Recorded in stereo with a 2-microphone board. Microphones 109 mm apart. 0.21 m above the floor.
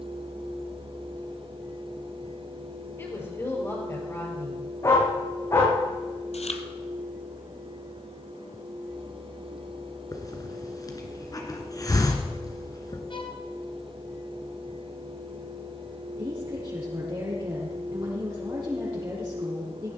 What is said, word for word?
It was ill luck that brought me. These pictures were very good, and when he was large enough to go to school, he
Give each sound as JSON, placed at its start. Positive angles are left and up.
{"t": 3.0, "sound": "a woman speaking", "side_deg": 25, "distance_m": 5.5}
{"t": 4.8, "sound": "a dog barking", "side_deg": 30, "distance_m": 8.0}
{"t": 6.3, "sound": "chewing", "side_deg": 85, "distance_m": 1.4}
{"t": 10.1, "sound": "a hiss", "side_deg": 35, "distance_m": 2.0}
{"t": 13.1, "sound": "a violin", "side_deg": 50, "distance_m": 1.8}
{"t": 16.2, "sound": "a woman speaking", "side_deg": -35, "distance_m": 6.0}